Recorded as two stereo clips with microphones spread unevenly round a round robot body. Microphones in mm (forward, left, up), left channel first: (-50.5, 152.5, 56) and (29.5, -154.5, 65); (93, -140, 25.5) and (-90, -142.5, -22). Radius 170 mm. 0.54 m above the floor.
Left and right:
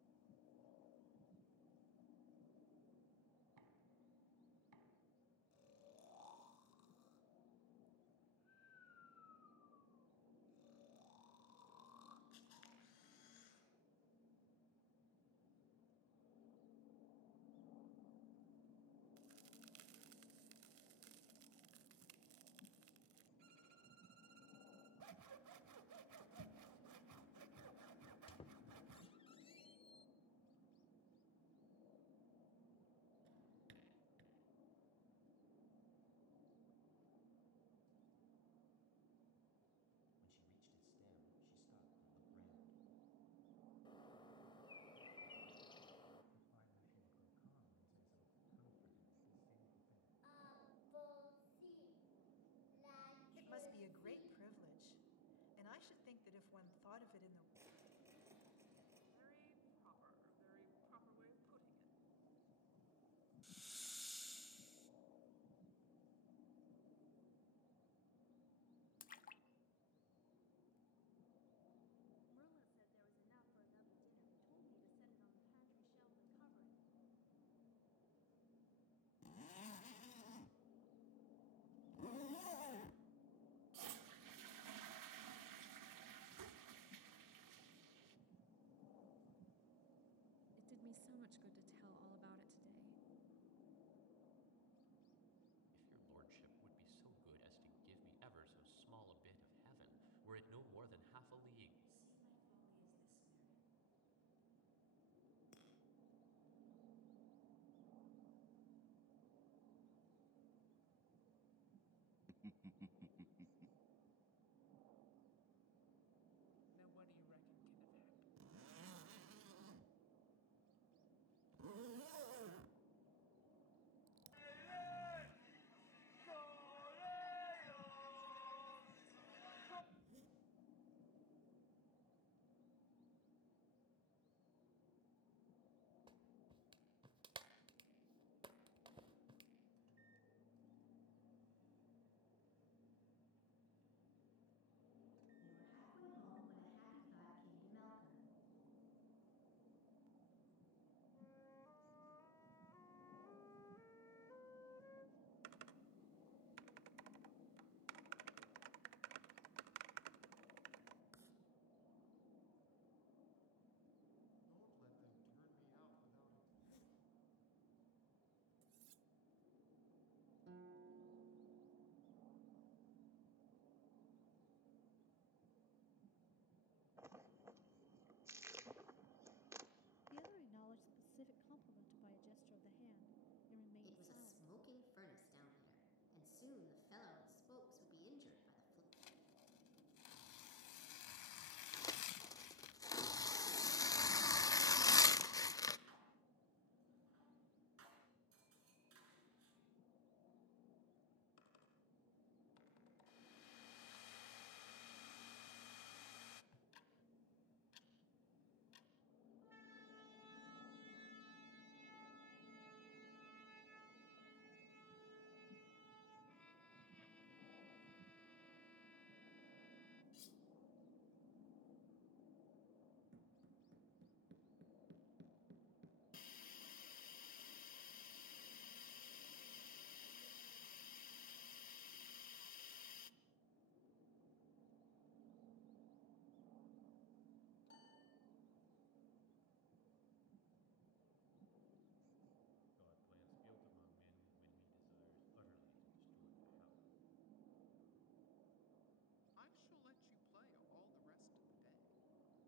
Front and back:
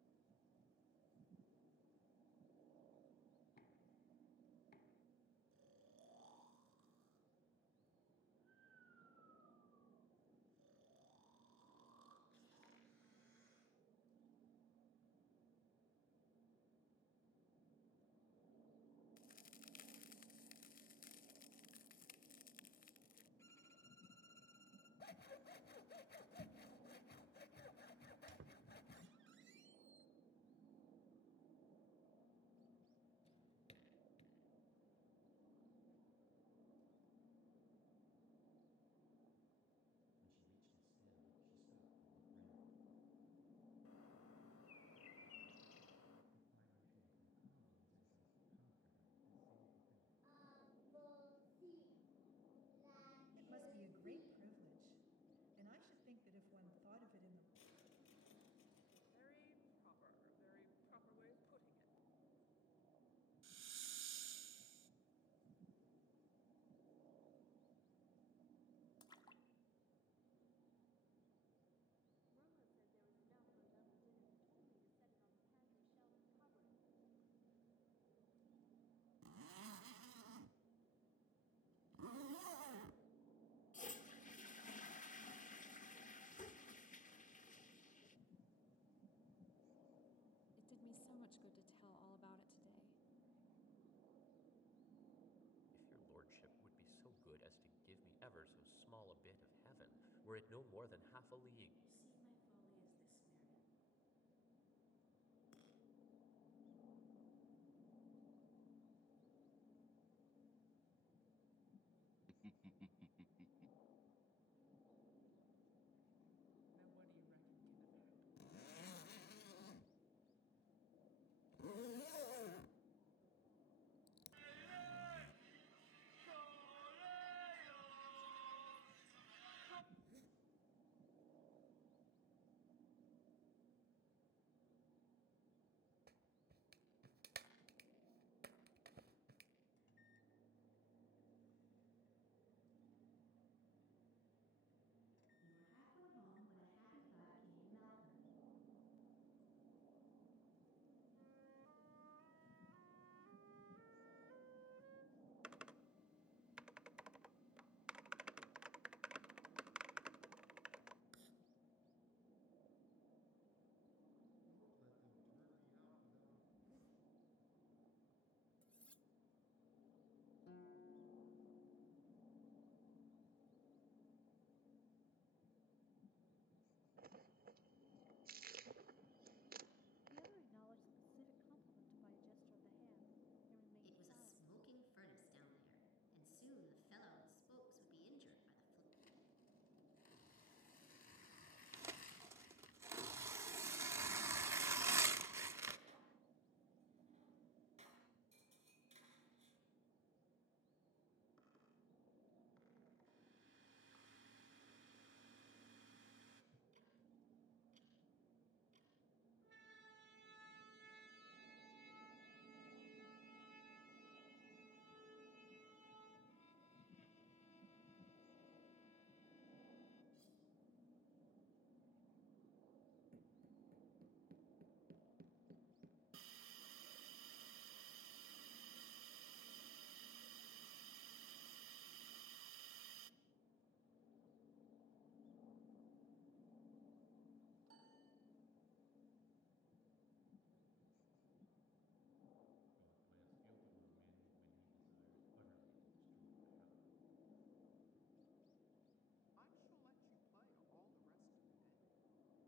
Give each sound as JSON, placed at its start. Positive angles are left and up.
{"t": 3.6, "sound": "knocking", "azimuth_deg": -40, "distance_m": 3.5}
{"t": 5.5, "sound": "snoring", "azimuth_deg": 150, "distance_m": 3.5}
{"t": 12.3, "sound": "a camera shutter", "azimuth_deg": 85, "distance_m": 6.5}
{"t": 19.2, "sound": "a crack", "azimuth_deg": -30, "distance_m": 0.5}
{"t": 23.4, "sound": "a violin", "azimuth_deg": -75, "distance_m": 3.5}
{"t": 25.0, "sound": "scissors", "azimuth_deg": -40, "distance_m": 1.9}
{"t": 28.1, "sound": "a squeak", "azimuth_deg": 180, "distance_m": 0.8}
{"t": 33.2, "sound": "a drawer", "azimuth_deg": -55, "distance_m": 3.5}
{"t": 40.2, "sound": "a man speaking", "azimuth_deg": 130, "distance_m": 4.0}
{"t": 43.9, "sound": "a bird", "azimuth_deg": 30, "distance_m": 2.5}
{"t": 46.3, "sound": "a man speaking", "azimuth_deg": 140, "distance_m": 3.0}
{"t": 50.2, "sound": "singing", "azimuth_deg": 95, "distance_m": 9.0}
{"t": 53.4, "sound": "a woman speaking", "azimuth_deg": 125, "distance_m": 2.5}
{"t": 57.5, "sound": "a drawer", "azimuth_deg": 5, "distance_m": 4.5}
{"t": 59.1, "sound": "a woman speaking", "azimuth_deg": -35, "distance_m": 2.5}
{"t": 63.4, "sound": "a hiss", "azimuth_deg": -165, "distance_m": 1.0}
{"t": 69.0, "sound": "a splash", "azimuth_deg": 80, "distance_m": 0.8}
{"t": 72.3, "sound": "a woman speaking", "azimuth_deg": 115, "distance_m": 1.4}
{"t": 79.2, "sound": "a zipper", "azimuth_deg": 175, "distance_m": 0.7}
{"t": 83.7, "sound": "a toilet flushing", "azimuth_deg": -55, "distance_m": 1.2}
{"t": 90.6, "sound": "a woman speaking", "azimuth_deg": -65, "distance_m": 0.9}
{"t": 95.7, "sound": "a man speaking", "azimuth_deg": -85, "distance_m": 2.5}
{"t": 101.8, "sound": "a woman speaking", "azimuth_deg": -85, "distance_m": 10.0}
{"t": 105.5, "sound": "breaking glass", "azimuth_deg": 35, "distance_m": 5.5}
{"t": 112.3, "sound": "laughter", "azimuth_deg": -150, "distance_m": 0.6}
{"t": 116.7, "sound": "a woman speaking", "azimuth_deg": 145, "distance_m": 2.5}
{"t": 118.4, "sound": "a zipper", "azimuth_deg": -25, "distance_m": 0.5}
{"t": 124.3, "sound": "singing", "azimuth_deg": -175, "distance_m": 0.9}
{"t": 129.9, "sound": "a zipper", "azimuth_deg": -145, "distance_m": 3.0}
{"t": 136.1, "sound": "a clap", "azimuth_deg": -150, "distance_m": 1.6}
{"t": 139.8, "sound": "a microwave", "azimuth_deg": -25, "distance_m": 3.5}
{"t": 145.4, "sound": "a woman speaking", "azimuth_deg": 45, "distance_m": 8.0}
{"t": 151.1, "sound": "a flute", "azimuth_deg": -175, "distance_m": 0.9}
{"t": 155.4, "sound": "typing on a keyboard", "azimuth_deg": -90, "distance_m": 0.6}
{"t": 161.1, "sound": "writing", "azimuth_deg": -160, "distance_m": 1.4}
{"t": 164.5, "sound": "a man speaking", "azimuth_deg": 130, "distance_m": 7.5}
{"t": 166.5, "sound": "a zipper", "azimuth_deg": 95, "distance_m": 7.5}
{"t": 168.6, "sound": "cutlery clinking", "azimuth_deg": -90, "distance_m": 0.7}
{"t": 170.5, "sound": "a guitar", "azimuth_deg": -30, "distance_m": 1.4}
{"t": 177.0, "sound": "a splash", "azimuth_deg": -160, "distance_m": 0.9}
{"t": 180.1, "sound": "a woman speaking", "azimuth_deg": 115, "distance_m": 0.6}
{"t": 183.8, "sound": "a woman speaking", "azimuth_deg": 25, "distance_m": 6.5}
{"t": 188.9, "sound": "tearing paper", "azimuth_deg": 65, "distance_m": 1.1}
{"t": 191.7, "sound": "tearing paper", "azimuth_deg": 170, "distance_m": 0.8}
{"t": 195.9, "sound": "dishes clattering", "azimuth_deg": -125, "distance_m": 6.0}
{"t": 201.4, "sound": "typing on a keyboard", "azimuth_deg": 85, "distance_m": 3.5}
{"t": 203.1, "sound": "a hair dryer", "azimuth_deg": 120, "distance_m": 1.0}
{"t": 206.5, "sound": "ticking", "azimuth_deg": 110, "distance_m": 2.0}
{"t": 209.4, "sound": "a siren", "azimuth_deg": -160, "distance_m": 7.0}
{"t": 216.3, "sound": "a violin", "azimuth_deg": 30, "distance_m": 1.3}
{"t": 220.1, "sound": "cutlery clinking", "azimuth_deg": 90, "distance_m": 1.3}
{"t": 223.1, "sound": "footsteps", "azimuth_deg": -130, "distance_m": 2.0}
{"t": 226.1, "sound": "a hiss", "azimuth_deg": 170, "distance_m": 0.9}
{"t": 237.7, "sound": "a piano", "azimuth_deg": 165, "distance_m": 5.5}
{"t": 242.8, "sound": "a man speaking", "azimuth_deg": 150, "distance_m": 2.5}
{"t": 249.4, "sound": "a woman speaking", "azimuth_deg": 95, "distance_m": 1.2}